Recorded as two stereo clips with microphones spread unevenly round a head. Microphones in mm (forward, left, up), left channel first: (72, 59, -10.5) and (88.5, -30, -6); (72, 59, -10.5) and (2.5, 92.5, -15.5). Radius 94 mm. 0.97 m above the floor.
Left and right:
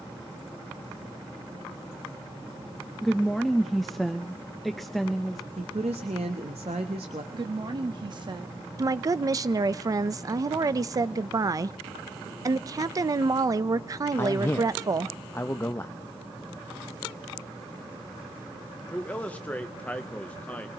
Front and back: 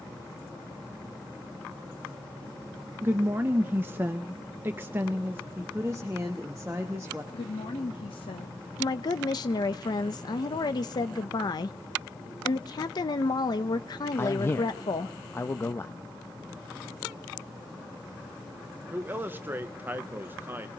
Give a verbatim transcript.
"Good morning," he said, extending his He put his hand inside his blouse. "Good morning," he said. My good missionary friends, I had already said goodbye, and the captain and Molly were kindly regretful. I will go last. To illustrate Kaiko's kindness,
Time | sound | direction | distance
3.0 | a woman speaking | 175° right | 0.6 m
5.6 | a woman speaking | 130° right | 0.8 m
7.3 | a woman speaking | 45° right | 1.3 m
8.8 | a woman speaking | 40° right | 0.6 m
14.2 | a man speaking | 35° left | 0.6 m
18.9 | a man speaking | 155° left | 0.6 m